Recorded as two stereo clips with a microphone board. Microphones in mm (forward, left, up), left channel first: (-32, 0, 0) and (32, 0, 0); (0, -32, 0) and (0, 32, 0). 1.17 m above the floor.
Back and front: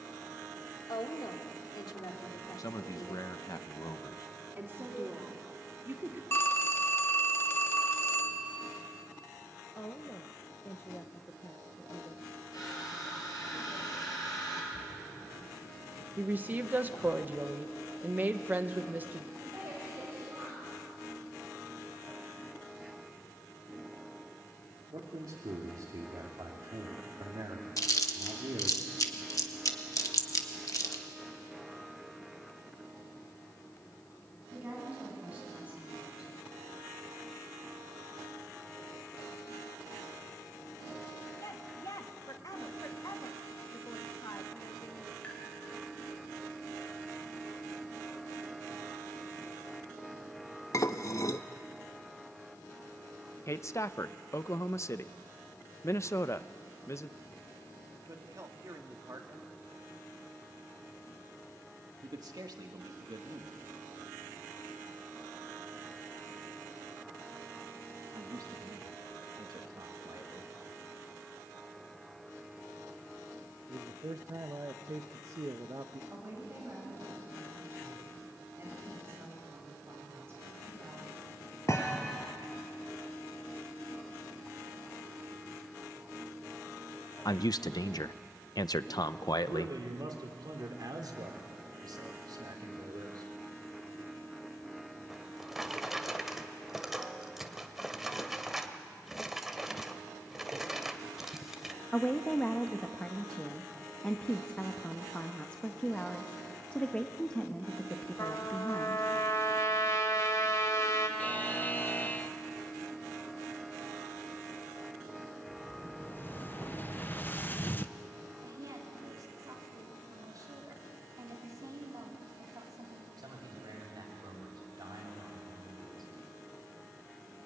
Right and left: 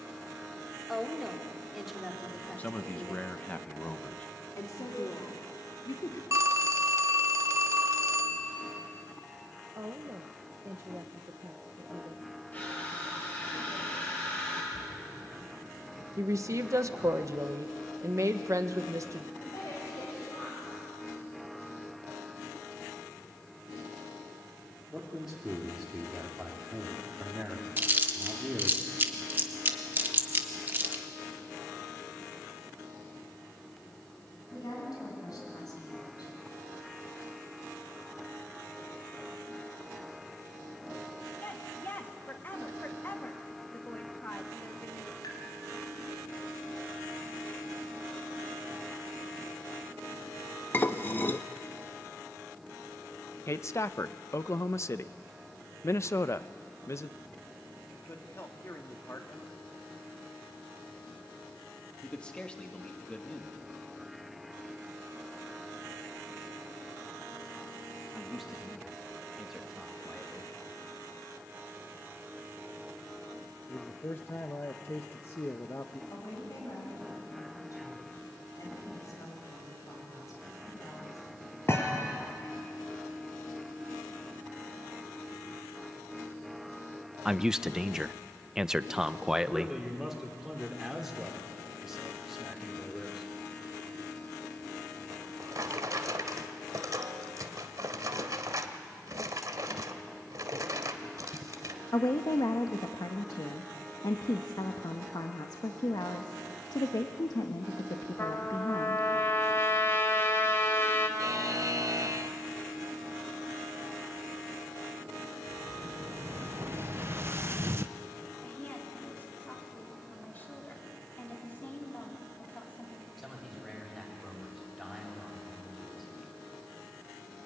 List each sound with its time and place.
0.9 s a woman speaking: 175° left, 2.5 m
2.6 s a man speaking: 155° right, 1.1 m
4.6 s a woman speaking: 55° right, 3 m
6.3 s a phone ringing: 130° left, 1.3 m
9.8 s a woman speaking: 130° left, 1.1 m
12.5 s crushing: 150° right, 7.5 m
14.7 s a splash: 175° right, 4.5 m
16.2 s a woman speaking: 60° left, 1.3 m
19.4 s a woman speaking: 55° right, 7 m
24.9 s a man speaking: 10° left, 2.5 m
27.8 s chewing: 150° left, 1.5 m
34.5 s a woman speaking: 70° right, 8 m
41.4 s a woman speaking: 150° right, 1.8 m
45.2 s tapping: 110° right, 3.5 m
50.7 s dishes clattering: 145° right, 0.8 m
53.5 s a woman speaking: 135° right, 0.7 m
57.9 s a man speaking: 40° right, 2 m
62.0 s a man speaking: 15° right, 1.4 m
68.1 s a man speaking: 5° left, 1.8 m
73.7 s a man speaking: 35° right, 0.9 m
76.1 s a woman speaking: 55° right, 8 m
81.7 s a thud: 140° right, 4 m
87.2 s a man speaking: 170° left, 0.7 m
89.5 s a man speaking: 5° left, 3.5 m
95.1 s a drawer: 85° left, 1.4 m
101.9 s a woman speaking: 110° right, 1.2 m
108.2 s a trumpet: 140° right, 1.8 m
111.2 s a buzzer: 120° left, 0.8 m
115.5 s an explosion: 130° left, 0.6 m
118.4 s a woman speaking: 25° right, 3.5 m
123.2 s a man speaking: 5° right, 6.5 m